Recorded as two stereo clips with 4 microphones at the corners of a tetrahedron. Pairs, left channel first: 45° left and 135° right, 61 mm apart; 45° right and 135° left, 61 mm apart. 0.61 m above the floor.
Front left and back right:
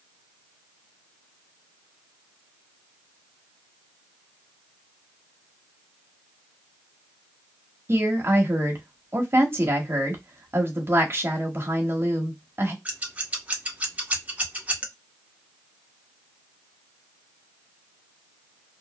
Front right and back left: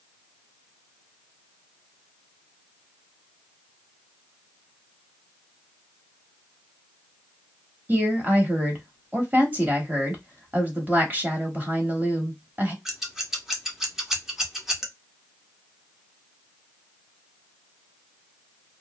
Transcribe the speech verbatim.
Here I heard, or fancied I heard, out of the black shadow behind the loom, a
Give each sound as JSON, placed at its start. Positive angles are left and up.
{"t": 7.9, "sound": "a woman speaking", "azimuth_deg": -175, "distance_m": 1.0}
{"t": 12.8, "sound": "scissors", "azimuth_deg": -150, "distance_m": 0.8}